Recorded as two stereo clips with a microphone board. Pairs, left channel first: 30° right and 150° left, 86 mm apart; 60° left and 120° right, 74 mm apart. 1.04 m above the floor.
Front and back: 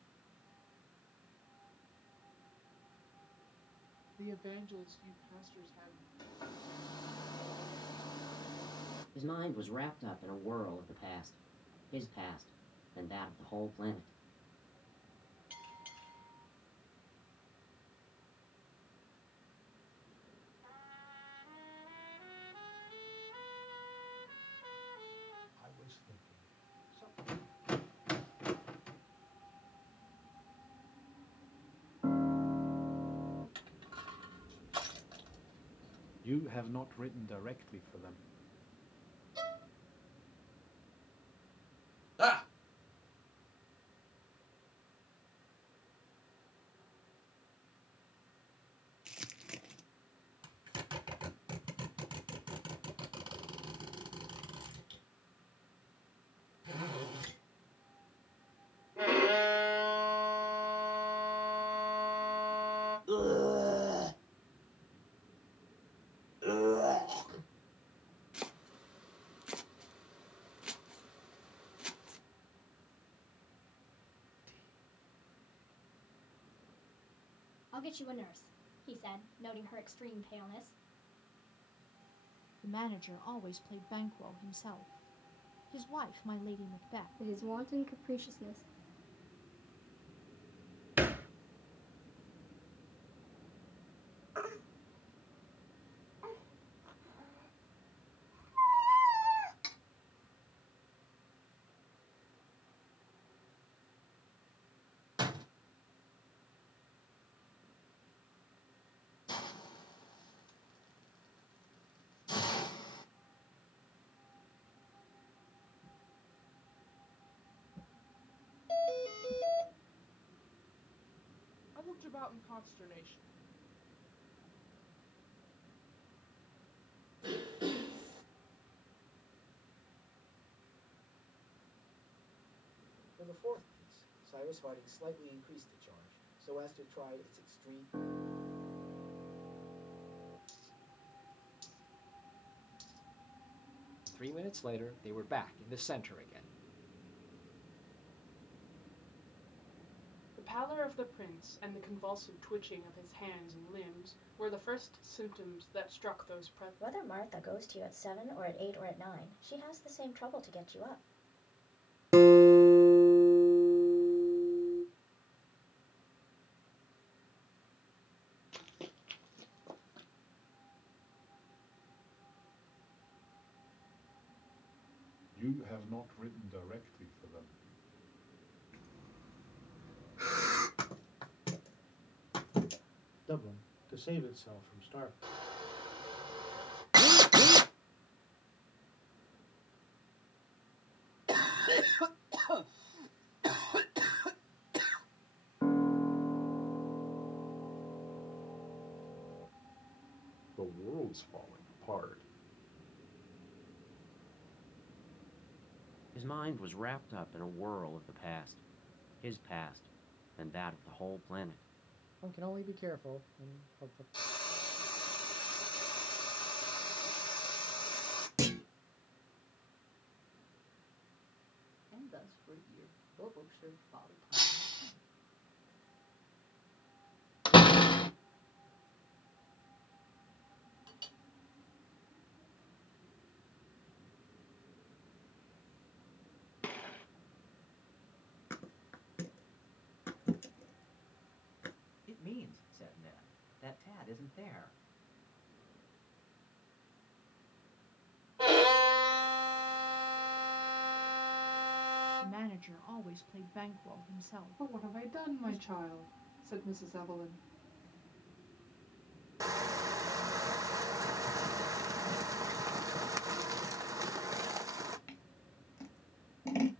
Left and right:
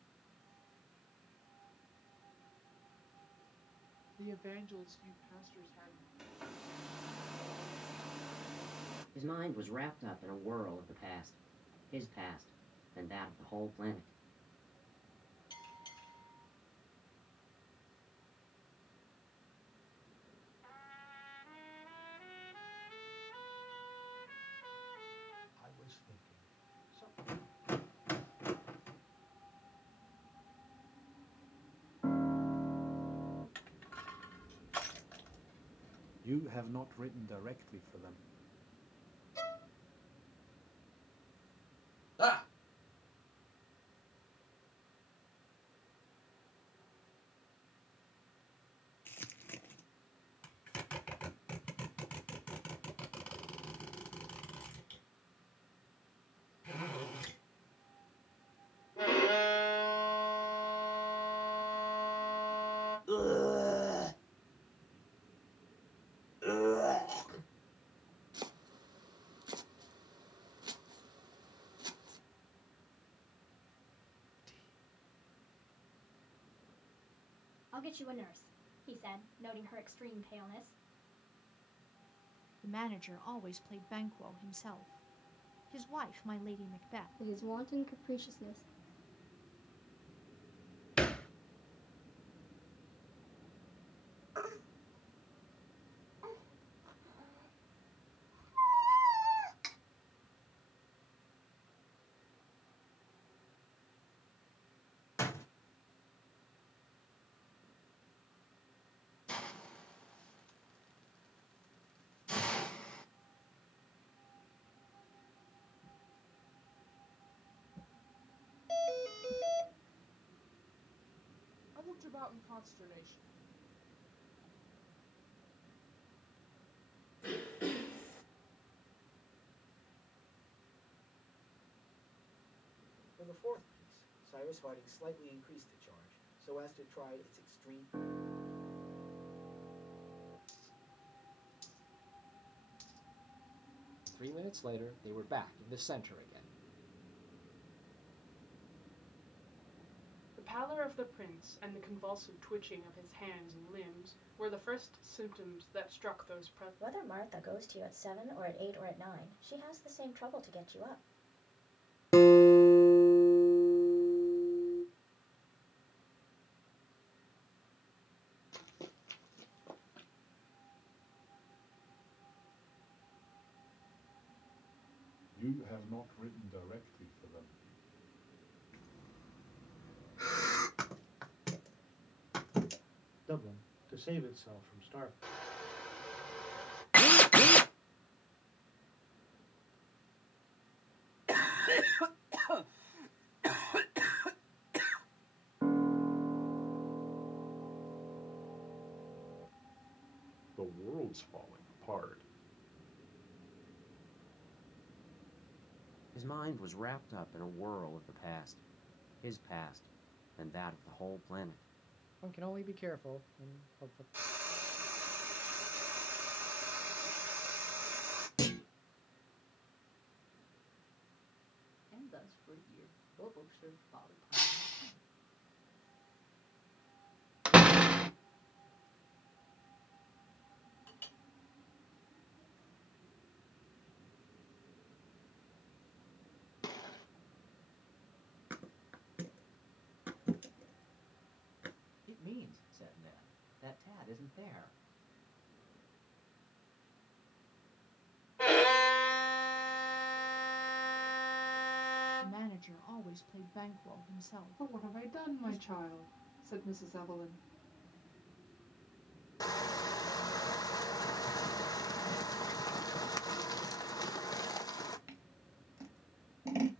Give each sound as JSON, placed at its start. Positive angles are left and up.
{"t": 4.2, "sound": "a woman speaking", "azimuth_deg": -150, "distance_m": 0.9}
{"t": 6.2, "sound": "a hair dryer", "azimuth_deg": -40, "distance_m": 0.6}
{"t": 9.2, "sound": "a man speaking", "azimuth_deg": -50, "distance_m": 1.9}
{"t": 15.5, "sound": "a bell", "azimuth_deg": 80, "distance_m": 1.9}
{"t": 20.6, "sound": "a trumpet", "azimuth_deg": 135, "distance_m": 2.0}
{"t": 25.6, "sound": "a man speaking", "azimuth_deg": 95, "distance_m": 3.0}
{"t": 27.2, "sound": "a rattle", "azimuth_deg": 35, "distance_m": 0.7}
{"t": 32.0, "sound": "a piano", "azimuth_deg": 115, "distance_m": 2.5}
{"t": 33.5, "sound": "crushing", "azimuth_deg": 125, "distance_m": 2.5}
{"t": 36.2, "sound": "a man speaking", "azimuth_deg": -95, "distance_m": 0.8}
{"t": 39.4, "sound": "a violin", "azimuth_deg": 110, "distance_m": 0.6}
{"t": 42.2, "sound": "a shout", "azimuth_deg": 60, "distance_m": 1.5}
{"t": 49.0, "sound": "crumpling", "azimuth_deg": 80, "distance_m": 0.5}
{"t": 50.4, "sound": "a zipper", "azimuth_deg": 125, "distance_m": 2.5}
{"t": 57.2, "sound": "a finger snap", "azimuth_deg": 95, "distance_m": 3.0}
{"t": 59.0, "sound": "a violin", "azimuth_deg": 85, "distance_m": 1.9}
{"t": 63.1, "sound": "a scream", "azimuth_deg": 115, "distance_m": 2.5}
{"t": 68.3, "sound": "chopping", "azimuth_deg": -130, "distance_m": 0.5}
{"t": 74.5, "sound": "whispering", "azimuth_deg": 150, "distance_m": 0.8}
{"t": 77.7, "sound": "a woman speaking", "azimuth_deg": -55, "distance_m": 2.0}
{"t": 82.6, "sound": "a woman speaking", "azimuth_deg": -20, "distance_m": 0.6}
{"t": 87.2, "sound": "a woman speaking", "azimuth_deg": 90, "distance_m": 1.5}
{"t": 91.0, "sound": "a thud", "azimuth_deg": 120, "distance_m": 0.5}
{"t": 94.3, "sound": "a baby crying", "azimuth_deg": -150, "distance_m": 0.7}
{"t": 99.6, "sound": "cutlery clinking", "azimuth_deg": -30, "distance_m": 0.9}
{"t": 105.2, "sound": "a door slam", "azimuth_deg": 115, "distance_m": 1.0}
{"t": 109.3, "sound": "a hiss", "azimuth_deg": -15, "distance_m": 0.8}
{"t": 115.8, "sound": "a whoosh", "azimuth_deg": -160, "distance_m": 0.7}
{"t": 118.7, "sound": "a doorbell", "azimuth_deg": -25, "distance_m": 1.6}
{"t": 121.8, "sound": "a woman speaking", "azimuth_deg": -100, "distance_m": 1.1}
{"t": 127.2, "sound": "throat clearing", "azimuth_deg": 125, "distance_m": 2.5}
{"t": 133.2, "sound": "a man speaking", "azimuth_deg": 120, "distance_m": 2.5}
{"t": 137.9, "sound": "a piano", "azimuth_deg": -170, "distance_m": 0.8}
{"t": 140.5, "sound": "a dropped coin", "azimuth_deg": 130, "distance_m": 2.5}
{"t": 144.1, "sound": "a man speaking", "azimuth_deg": -110, "distance_m": 1.0}
{"t": 150.4, "sound": "a woman speaking", "azimuth_deg": -45, "distance_m": 2.0}
{"t": 156.8, "sound": "a woman speaking", "azimuth_deg": -80, "distance_m": 2.0}
{"t": 162.1, "sound": "a guitar", "azimuth_deg": 100, "distance_m": 0.5}
{"t": 168.5, "sound": "running footsteps", "azimuth_deg": 55, "distance_m": 1.5}
{"t": 175.4, "sound": "a man speaking", "azimuth_deg": 65, "distance_m": 1.5}
{"t": 178.7, "sound": "breathing", "azimuth_deg": 95, "distance_m": 2.0}
{"t": 180.8, "sound": "a thud", "azimuth_deg": -30, "distance_m": 1.8}
{"t": 183.3, "sound": "a man speaking", "azimuth_deg": -50, "distance_m": 2.0}
{"t": 185.2, "sound": "crushing", "azimuth_deg": 135, "distance_m": 1.7}
{"t": 186.9, "sound": "a drill", "azimuth_deg": 125, "distance_m": 0.5}
{"t": 191.3, "sound": "a cough", "azimuth_deg": 175, "distance_m": 0.7}
{"t": 195.6, "sound": "a piano", "azimuth_deg": -75, "distance_m": 0.8}
{"t": 200.6, "sound": "a man speaking", "azimuth_deg": -15, "distance_m": 1.3}
{"t": 206.2, "sound": "a man speaking", "azimuth_deg": 35, "distance_m": 0.5}
{"t": 212.2, "sound": "a man speaking", "azimuth_deg": 140, "distance_m": 0.7}
{"t": 214.1, "sound": "frying", "azimuth_deg": -55, "distance_m": 1.1}
{"t": 218.4, "sound": "a clunk", "azimuth_deg": 95, "distance_m": 0.9}
{"t": 221.9, "sound": "a man speaking", "azimuth_deg": 95, "distance_m": 2.5}
{"t": 224.3, "sound": "breaking glass", "azimuth_deg": 125, "distance_m": 3.0}
{"t": 227.4, "sound": "a door slam", "azimuth_deg": -45, "distance_m": 0.6}
{"t": 230.9, "sound": "a clink", "azimuth_deg": 125, "distance_m": 0.7}
{"t": 236.6, "sound": "a gunshot", "azimuth_deg": 40, "distance_m": 0.6}
{"t": 238.5, "sound": "a thud", "azimuth_deg": -75, "distance_m": 1.2}
{"t": 242.1, "sound": "a man speaking", "azimuth_deg": -95, "distance_m": 1.7}
{"t": 248.4, "sound": "a violin", "azimuth_deg": 125, "distance_m": 2.5}
{"t": 252.2, "sound": "a woman speaking", "azimuth_deg": 75, "distance_m": 0.8}
{"t": 254.6, "sound": "a woman speaking", "azimuth_deg": 80, "distance_m": 1.6}
{"t": 259.4, "sound": "crushing", "azimuth_deg": 100, "distance_m": 0.5}
{"t": 265.1, "sound": "scissors", "azimuth_deg": -80, "distance_m": 1.2}